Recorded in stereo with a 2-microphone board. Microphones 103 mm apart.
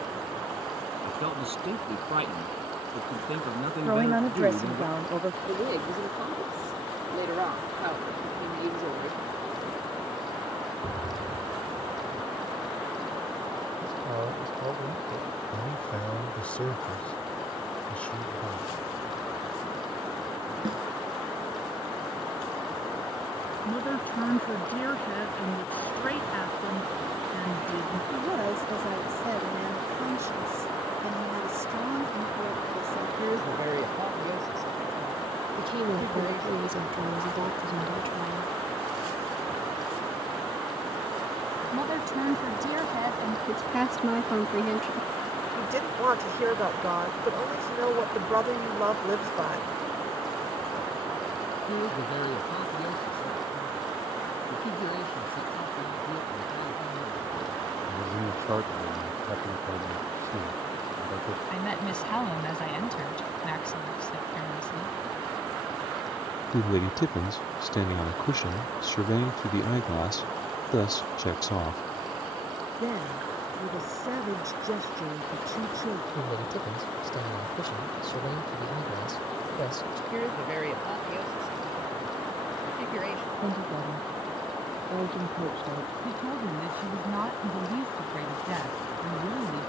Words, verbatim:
I felt distinctly frightened, but could think of nothing Throwing better on to a do dressing than gown over The wig was an accomplice. Later on, however, he may absorb. Uh, it was called Winkle. Then he found the surface, the sheet hole. Mother turned her dear head and looked straight at them and didn't. He was, as I have said, a man of conscience, and he had a strong intellectual self. Here's the very apotheosis of it. Became one of the employees after he was adopted into the trial. Mother turned her dear head and it's past my comprehension. You didn't want to hear about God, but only to know what the brother you love lives by. Here's the very apotheosis of it. The figuration set off the idea of the telephone number. I was in the chart room, tapping upon the two. I met Miss Hallam as I entered, Maxwell said carelessly. Lady Tippins, standing on a cushion, surveying through the eyeglass, thus checks off. Then, with a savage gesture of the two children. Lady Tippins, standing on a cushion, surveying through the eyeglass, thus. Here's the very apotheosis of the configuration. twenty-seven. Elgin Poachlight. He told him that she was not in the least afraid of death, and willingly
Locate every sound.
1.0 s a man speaking: 75° right (ahead or behind)
3.9 s a woman speaking: 25° right (ahead or behind)
5.4 s a woman speaking: 40° right (ahead or behind)
10.8 s an explosion: 75° right (ahead or behind)
13.8 s a man speaking: 55° right (ahead or behind)
15.5 s a man speaking: 15° left (ahead or behind)
20.6 s a snare drum: 60° right (ahead or behind)
23.6 s a woman speaking: 15° left (ahead or behind)
28.1 s a woman speaking: 25° right (ahead or behind)
33.2 s a woman speaking: 35° right (ahead or behind)
35.6 s a woman speaking: 60° right (ahead or behind)
41.7 s a woman speaking: 40° right (ahead or behind)
43.5 s a woman speaking: centre (ahead or behind)
45.6 s a woman speaking: 25° right (ahead or behind)
51.7 s a woman speaking: 60° left (ahead or behind)
57.9 s a man speaking: 30° right (ahead or behind)
61.5 s a woman speaking: 10° left (ahead or behind)
66.5 s a man speaking: 40° left (ahead or behind)
72.8 s a woman speaking: 35° right (ahead or behind)
76.2 s a man speaking: 45° left (ahead or behind)
80.1 s a woman speaking: 10° right (ahead or behind)
83.4 s a woman speaking: 50° right (ahead or behind)
86.0 s a woman speaking: 15° right (ahead or behind)